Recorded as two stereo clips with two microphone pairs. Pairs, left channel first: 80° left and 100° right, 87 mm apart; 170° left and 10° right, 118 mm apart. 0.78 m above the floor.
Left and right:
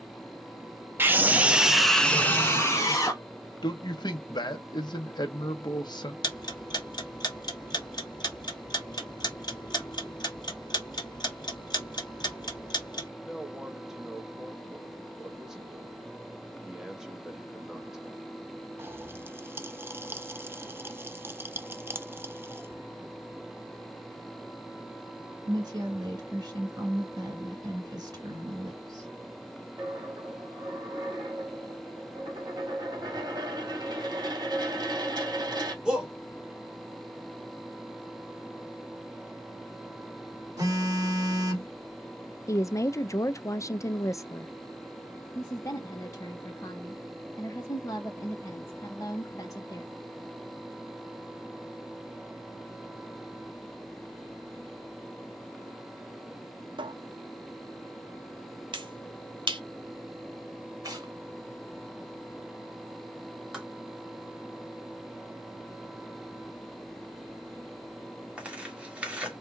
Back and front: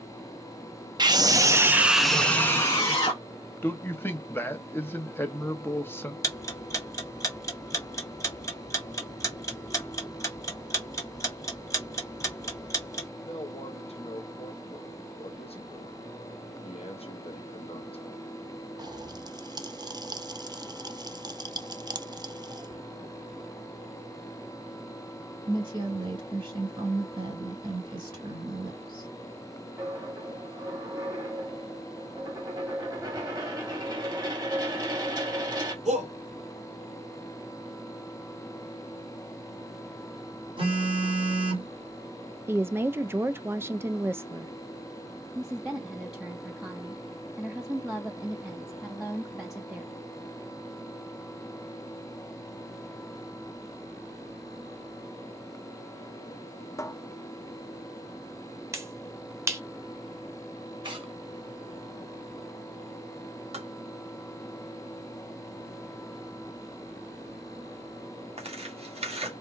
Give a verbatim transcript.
Don't you think that is an admirable sense? Bell wanted to know forthwith what was it, and he answered that he could not tell. Mitya laid her sink on the bed and kissed her on the lips. Whoa! He is Major George Washington Whistler. Missus Bennet had no turn for economy, and her husband's love of independence had alone prevented therapy.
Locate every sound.
1.0 s a scream: 40° right, 0.9 m; by 3.2 s 120° left, 1.2 m
3.6 s a man speaking: 100° left, 1.0 m
6.2 s ticking: 110° left, 1.3 m
13.2 s a man speaking: 170° left, 1.2 m
18.8 s a pop: 45° right, 0.5 m
25.5 s a woman speaking: 60° right, 3 m
29.8 s a dropped coin: 65° right, 1.7 m
35.9 s a shout: 20° right, 3 m
40.6 s a phone buzzing: 55° right, 1.7 m
42.5 s a woman speaking: 55° left, 0.5 m
45.4 s a woman speaking: 70° left, 1.0 m
56.8 s a cupboard door: 130° right, 0.6 m
58.7 s a finger snap: 75° right, 1.0 m
60.8 s tearing paper: 55° right, 1.8 m
63.5 s tapping: 20° right, 2.5 m
68.4 s tearing paper: 25° right, 1.7 m